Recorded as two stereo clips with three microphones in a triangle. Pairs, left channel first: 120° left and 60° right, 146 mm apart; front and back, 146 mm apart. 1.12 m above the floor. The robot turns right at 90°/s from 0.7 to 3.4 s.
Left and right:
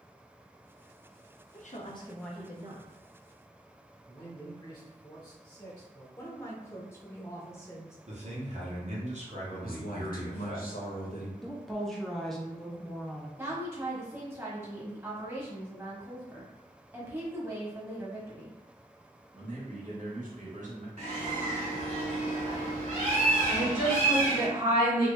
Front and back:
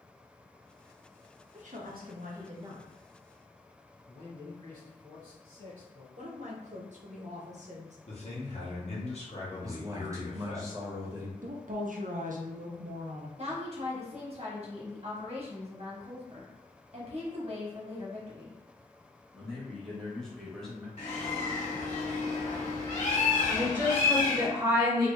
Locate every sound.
1.5 s a woman speaking: 140° left, 0.9 m; by 2.9 s 100° right, 0.9 m
4.1 s a man speaking: 50° left, 1.5 m
6.2 s a woman speaking: 170° right, 0.9 m
8.1 s a man speaking: 35° right, 1.2 m
9.6 s a man speaking: 115° left, 1.1 m
11.4 s a woman speaking: 150° right, 0.5 m
13.4 s a woman speaking: 130° right, 1.3 m
19.3 s a man speaking: 85° right, 1.2 m
21.0 s a bird: 30° right, 1.6 m
23.5 s a woman speaking: 125° right, 1.5 m